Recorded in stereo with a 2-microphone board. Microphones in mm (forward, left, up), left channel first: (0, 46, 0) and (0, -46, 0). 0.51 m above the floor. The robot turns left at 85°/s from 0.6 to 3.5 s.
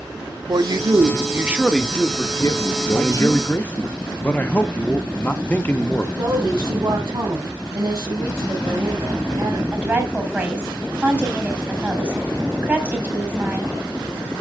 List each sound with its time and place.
0.5 s a man speaking: 85° right, 0.9 m; by 3.9 s 30° left, 0.9 m
3.0 s a man speaking: 10° left (ahead or behind), 0.7 m; by 6.1 s 20° left (ahead or behind), 0.7 m
6.2 s a woman speaking: 45° right (ahead or behind), 3.5 m
9.7 s a woman speaking: 15° right (ahead or behind), 2.5 m